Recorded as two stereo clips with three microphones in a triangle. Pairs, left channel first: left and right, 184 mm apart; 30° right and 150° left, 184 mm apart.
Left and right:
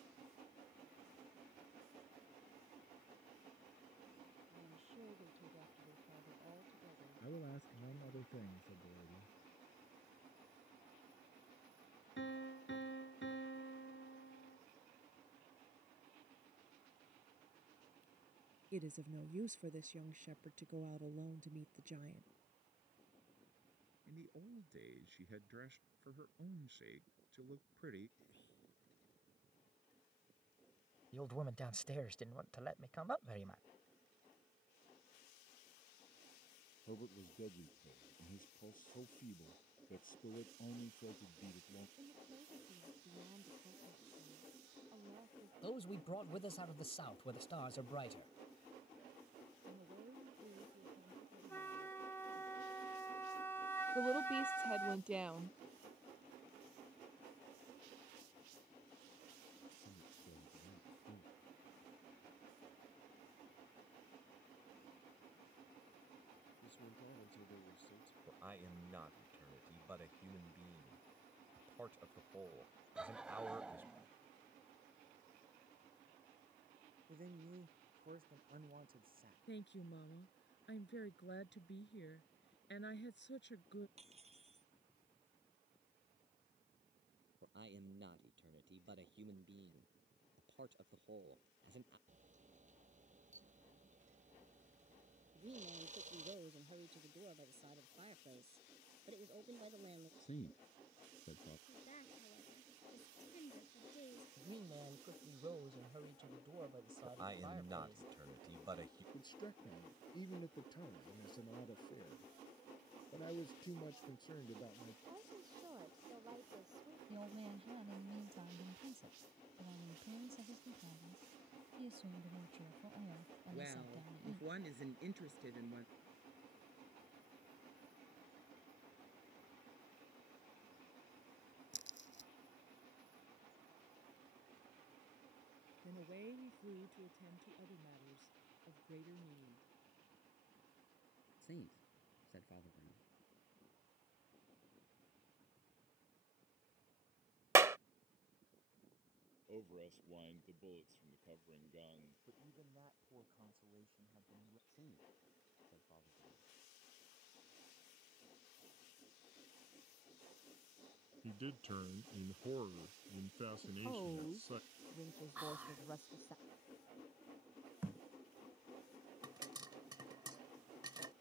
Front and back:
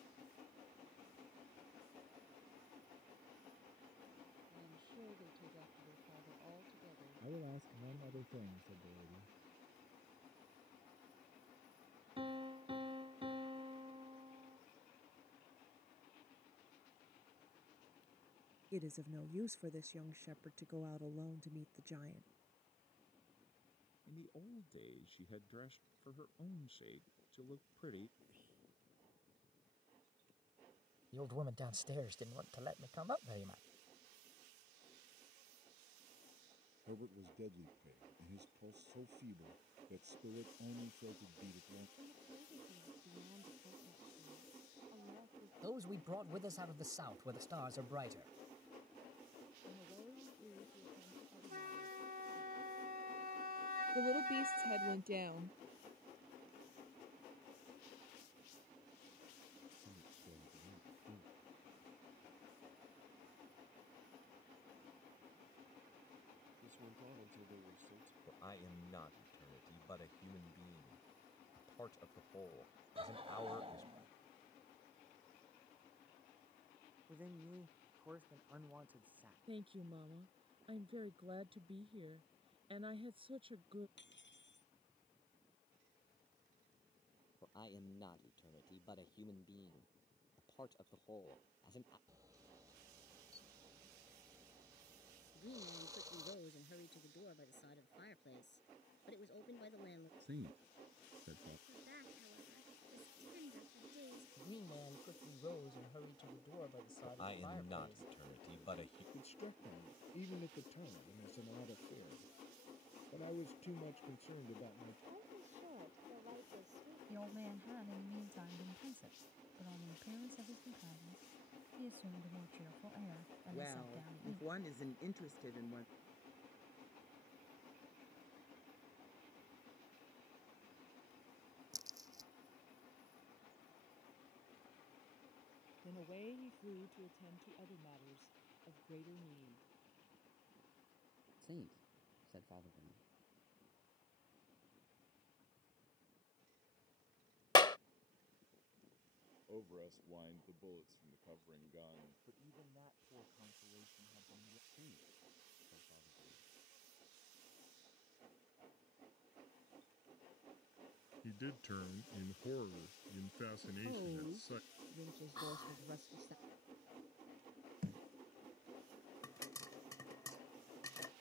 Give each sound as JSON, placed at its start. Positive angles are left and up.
{"t": 4.5, "sound": "a woman speaking", "azimuth_deg": -145}
{"t": 7.2, "sound": "a man speaking", "azimuth_deg": 105}
{"t": 12.2, "sound": "a piano", "azimuth_deg": 90}
{"t": 18.7, "sound": "a woman speaking", "azimuth_deg": -135}
{"t": 24.1, "sound": "a man speaking", "azimuth_deg": -90}
{"t": 28.2, "sound": "whispering", "azimuth_deg": 110}
{"t": 31.1, "sound": "a man speaking", "azimuth_deg": 165}
{"t": 36.9, "sound": "a man speaking", "azimuth_deg": 130}
{"t": 42.0, "sound": "a woman speaking", "azimuth_deg": -150}
{"t": 45.6, "sound": "a man speaking", "azimuth_deg": 100}
{"t": 49.7, "sound": "a woman speaking", "azimuth_deg": -130}
{"t": 51.5, "sound": "a flute", "azimuth_deg": 165}
{"t": 54.0, "sound": "a woman speaking", "azimuth_deg": -175}
{"t": 59.9, "sound": "a man speaking", "azimuth_deg": 100}
{"t": 66.6, "sound": "a man speaking", "azimuth_deg": 100}
{"t": 68.3, "sound": "a man speaking", "azimuth_deg": -30}
{"t": 73.0, "sound": "laughter", "azimuth_deg": -175}
{"t": 77.1, "sound": "a man speaking", "azimuth_deg": -130}
{"t": 79.5, "sound": "a woman speaking", "azimuth_deg": 90}
{"t": 84.0, "sound": "cutlery clinking", "azimuth_deg": -35}
{"t": 87.4, "sound": "a man speaking", "azimuth_deg": -100}
{"t": 92.1, "sound": "a camera shutter", "azimuth_deg": -140}
{"t": 95.3, "sound": "a woman speaking", "azimuth_deg": -35}
{"t": 100.2, "sound": "a man speaking", "azimuth_deg": 140}
{"t": 101.7, "sound": "a woman speaking", "azimuth_deg": 140}
{"t": 104.4, "sound": "a woman speaking", "azimuth_deg": -60}
{"t": 107.0, "sound": "a man speaking", "azimuth_deg": -40}
{"t": 109.1, "sound": "a man speaking", "azimuth_deg": 25}
{"t": 115.1, "sound": "a woman speaking", "azimuth_deg": -160}
{"t": 117.1, "sound": "a woman speaking", "azimuth_deg": -135}
{"t": 123.5, "sound": "a woman speaking", "azimuth_deg": -100}
{"t": 131.7, "sound": "a crack", "azimuth_deg": 80}
{"t": 135.8, "sound": "a woman speaking", "azimuth_deg": -85}
{"t": 141.4, "sound": "a man speaking", "azimuth_deg": 85}
{"t": 147.6, "sound": "a clap", "azimuth_deg": -40}
{"t": 149.5, "sound": "a man speaking", "azimuth_deg": -140}
{"t": 152.3, "sound": "a man speaking", "azimuth_deg": -150}
{"t": 154.7, "sound": "a man speaking", "azimuth_deg": 145}
{"t": 161.2, "sound": "a man speaking", "azimuth_deg": -35}
{"t": 163.6, "sound": "a woman speaking", "azimuth_deg": 170}
{"t": 165.3, "sound": "whispering", "azimuth_deg": -25}
{"t": 167.8, "sound": "a thud", "azimuth_deg": -170}
{"t": 169.2, "sound": "a pop", "azimuth_deg": -70}